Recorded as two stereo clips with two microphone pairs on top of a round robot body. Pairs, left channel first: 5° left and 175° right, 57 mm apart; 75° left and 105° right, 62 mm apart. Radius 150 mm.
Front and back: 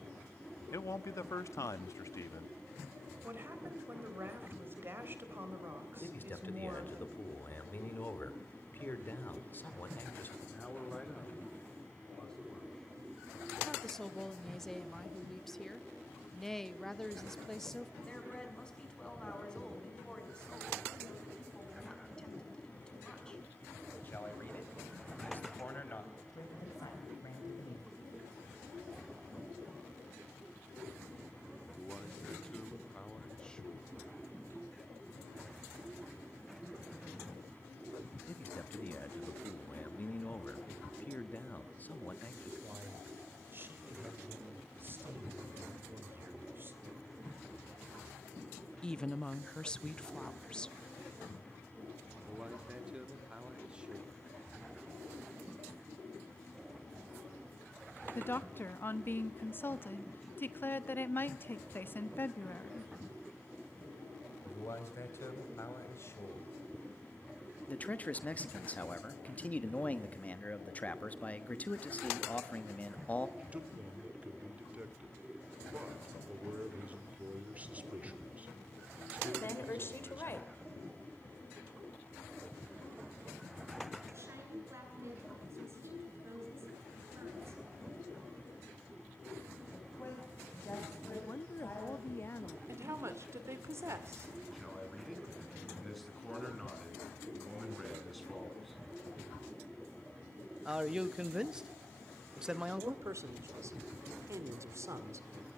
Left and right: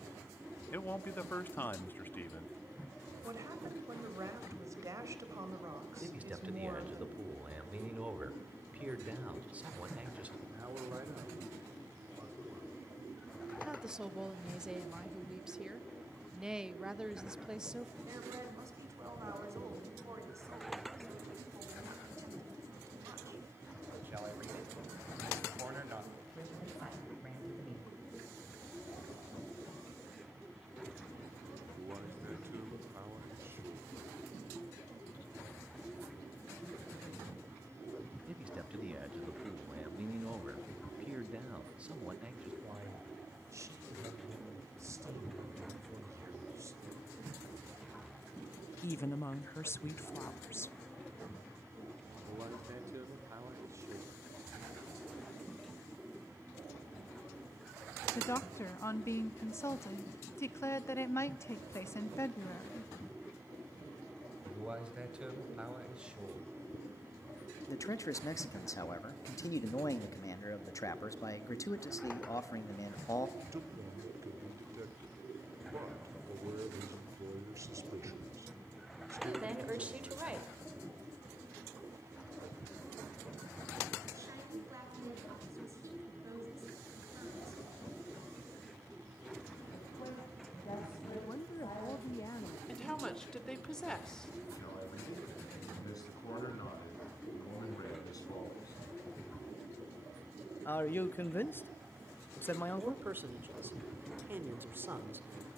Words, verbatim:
It won't be the first time, Mister Stephen. What happened when the raft was dashed upon the rocks? Ziggy stepped to the edge of the pool and, leaning over, peered down, somewhat anxiously. Now we're right up. Not the sole Bolognese am I who weeps here. Nay, rather is this place so... Their bread must be twelve hours old before you come. Shall I read it? Corner not. Ziggy stepped to the edge of the pool and, leaning over, peered down, somewhat anxiously. Even among her sweet flowers. The doctor, on being consulted, declared that it might take place in February. The treacherous Mexicans, however, continued annoying the commander of the trappers by gratuitously offering the men all The men urged you to write. I wonder of all the animals. And how much did they possess? Shall I read it? Mister Corner nodded. The woman read as follows. Are you convinced? Said my uncle. One person chose companions or sons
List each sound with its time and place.
0.7 s a man speaking: 15° left, 1.1 m
3.2 s a woman speaking: 130° right, 4 m
6.0 s a man speaking: 45° right, 3 m
10.5 s a man speaking: 75° right, 2 m
13.6 s a woman speaking: 85° right, 1.2 m
18.0 s a woman speaking: 70° right, 6 m
24.0 s a man speaking: 55° right, 3.5 m
26.1 s a man speaking: 15° right, 3.5 m
31.6 s a man speaking: 75° right, 1.3 m
38.3 s a man speaking: 50° right, 1.1 m
42.6 s a man speaking: 130° right, 3.5 m
48.8 s a woman speaking: 70° left, 0.6 m
52.1 s a man speaking: 110° right, 1.4 m
58.1 s a woman speaking: 40° left, 1.1 m
64.4 s a man speaking: 35° right, 3.5 m
67.7 s a man speaking: 60° left, 1.3 m
73.4 s a man speaking: 120° right, 3 m
79.2 s a woman speaking: 40° right, 3 m
84.1 s a woman speaking: 140° right, 9.5 m
89.7 s a woman speaking: 65° left, 4.5 m
91.1 s a woman speaking: 45° left, 0.8 m
92.7 s a woman speaking: 160° left, 2 m
94.5 s a man speaking: 95° left, 6 m
100.7 s a man speaking: 125° left, 1.0 m
102.8 s a man speaking: 155° right, 2.0 m